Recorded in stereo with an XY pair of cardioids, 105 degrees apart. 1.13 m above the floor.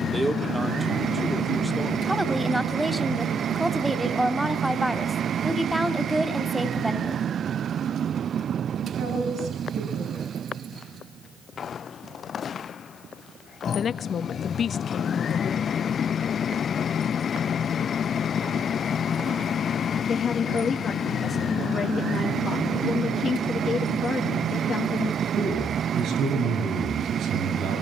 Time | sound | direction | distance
0.1 | a man speaking | 20° right | 2.5 m
2.1 | a woman speaking | 5° right | 2.5 m
8.8 | a woman speaking | 65° right | 8.5 m
13.7 | a woman speaking | 55° left | 1.4 m
20.1 | a woman speaking | 50° left | 1.9 m
25.2 | a man speaking | 65° right | 9.5 m